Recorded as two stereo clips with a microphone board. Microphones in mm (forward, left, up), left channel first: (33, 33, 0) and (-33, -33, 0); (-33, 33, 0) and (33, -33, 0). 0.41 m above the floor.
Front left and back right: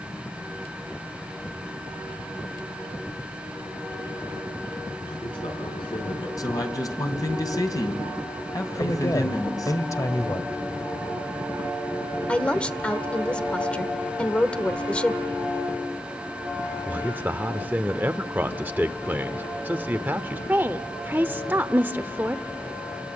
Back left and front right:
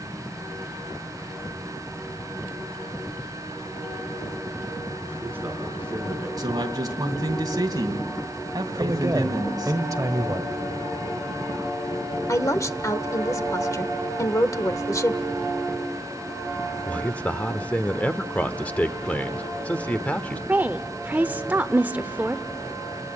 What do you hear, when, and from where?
5.0 s a man speaking: 25° left, 6 m
6.4 s a man speaking: straight ahead, 3 m
8.8 s a man speaking: straight ahead, 1.3 m
12.3 s a woman speaking: 115° left, 1.1 m
16.9 s a man speaking: 175° right, 0.8 m
20.5 s a woman speaking: 95° right, 0.8 m